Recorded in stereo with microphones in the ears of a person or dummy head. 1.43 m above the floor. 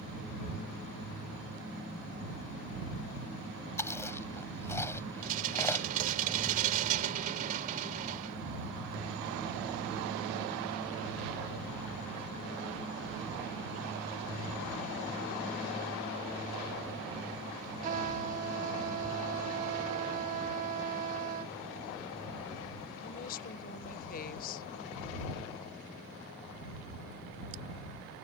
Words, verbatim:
Sprinkled in my face.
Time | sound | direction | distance
3.8 | chewing | 15° left (ahead or behind) | ?
5.2 | dishes clattering | 40° right (ahead or behind) | ?
17.8 | a trumpet | 40° right (ahead or behind) | ?
23.0 | a woman speaking | 45° left (ahead or behind) | ?